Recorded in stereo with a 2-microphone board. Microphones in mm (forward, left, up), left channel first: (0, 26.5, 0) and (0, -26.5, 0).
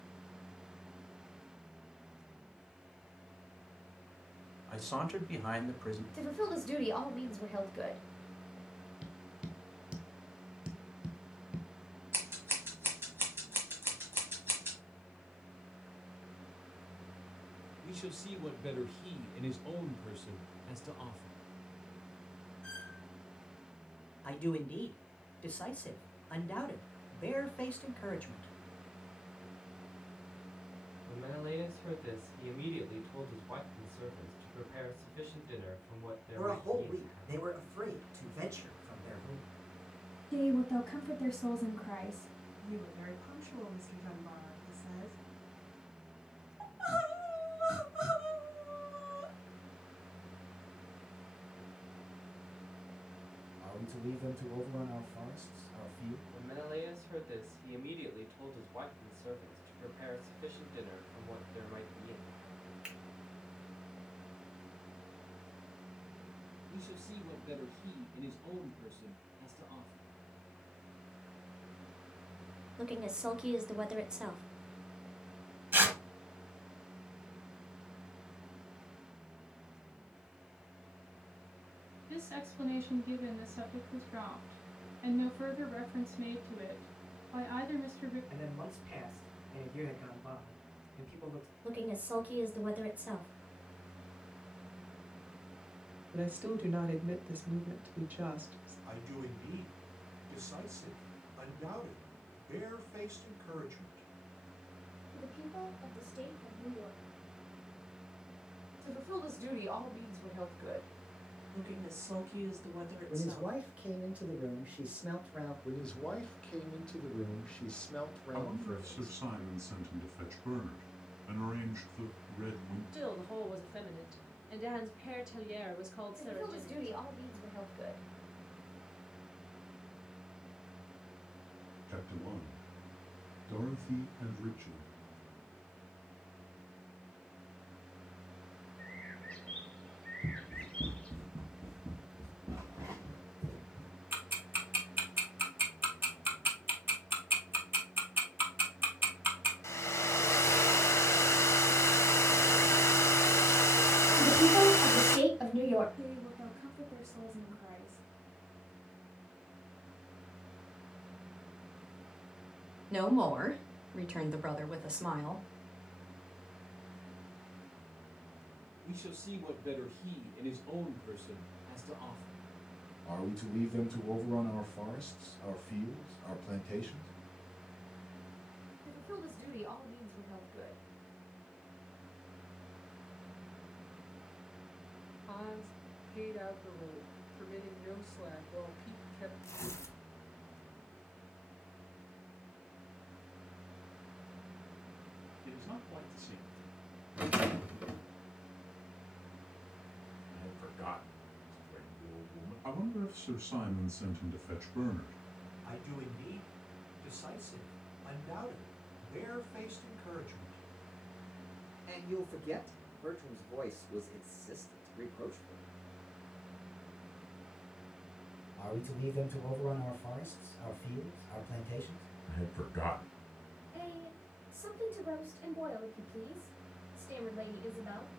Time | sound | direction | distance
4.7 | a man speaking | 5° left (ahead or behind) | 1.2 m
6.1 | a woman speaking | 10° left (ahead or behind) | 1.1 m
9.0 | tapping | 20° right (ahead or behind) | 0.9 m
12.1 | scissors | 45° right (ahead or behind) | 1.5 m
17.8 | a man speaking | 5° right (ahead or behind) | 1.0 m
22.6 | a squeak | 15° left (ahead or behind) | 0.8 m
24.2 | a man speaking | 25° left (ahead or behind) | 1.0 m
31.1 | a man speaking | 40° right (ahead or behind) | 3 m
36.4 | a man speaking | 65° right (ahead or behind) | 3.5 m
40.3 | a woman speaking | 10° left (ahead or behind) | 2.5 m
42.6 | a woman speaking | 65° right (ahead or behind) | 3.5 m
46.6 | crying | 15° right (ahead or behind) | 3 m
53.6 | a man speaking | 50° right (ahead or behind) | 2.5 m
56.3 | a man speaking | 65° right (ahead or behind) | 2 m
62.8 | a finger snap | 15° right (ahead or behind) | 1.3 m
66.7 | a man speaking | 75° right (ahead or behind) | 3 m
72.8 | a woman speaking | 15° right (ahead or behind) | 0.8 m
75.7 | tearing paper | 40° right (ahead or behind) | 0.9 m
82.1 | a woman speaking | 55° right (ahead or behind) | 2.5 m
88.3 | a man speaking | 10° right (ahead or behind) | 3 m
91.6 | a woman speaking | 30° right (ahead or behind) | 1.6 m
96.1 | a woman speaking | 35° right (ahead or behind) | 1.2 m
98.8 | a man speaking | 70° right (ahead or behind) | 2.5 m
105.1 | a woman speaking | centre (ahead or behind) | 2 m
108.8 | a woman speaking | 65° right (ahead or behind) | 3 m
111.5 | a woman speaking | 60° right (ahead or behind) | 2 m
113.1 | a man speaking | 25° right (ahead or behind) | 1.2 m
115.6 | a man speaking | 20° left (ahead or behind) | 0.8 m
118.3 | a man speaking | 60° right (ahead or behind) | 2.5 m
122.9 | a woman speaking | 10° right (ahead or behind) | 1.8 m
126.2 | a woman speaking | 25° right (ahead or behind) | 1.6 m
131.9 | a man speaking | 50° right (ahead or behind) | 2 m
138.8 | a bird | 20° left (ahead or behind) | 0.8 m
140.2 | running footsteps | 40° right (ahead or behind) | 1.0 m
144.1 | ticking | 45° right (ahead or behind) | 1.3 m
149.6 | a hair dryer | 65° left (ahead or behind) | 0.9 m
154.2 | a woman speaking | 15° right (ahead or behind) | 3 m
156.0 | a woman speaking | 55° right (ahead or behind) | 2 m
162.9 | a woman speaking | 15° right (ahead or behind) | 1.0 m
168.8 | a man speaking | 60° right (ahead or behind) | 3 m
173.1 | a man speaking | 15° left (ahead or behind) | 1.7 m
178.8 | a woman speaking | 40° right (ahead or behind) | 2.5 m
185.3 | a woman speaking | 5° left (ahead or behind) | 1.0 m
189.4 | tearing paper | 65° left (ahead or behind) | 0.9 m
195.4 | a man speaking | 55° right (ahead or behind) | 2.5 m
197.2 | a rattle | 25° right (ahead or behind) | 0.9 m
200.3 | a man speaking | 15° right (ahead or behind) | 3 m
202.6 | a man speaking | 65° right (ahead or behind) | 3 m
205.6 | a man speaking | 30° right (ahead or behind) | 3 m
211.9 | a man speaking | 45° right (ahead or behind) | 2.5 m
218.6 | a man speaking | 40° left (ahead or behind) | 2 m
222.3 | a man speaking | 50° left (ahead or behind) | 2 m
223.7 | a woman speaking | 35° right (ahead or behind) | 1.5 m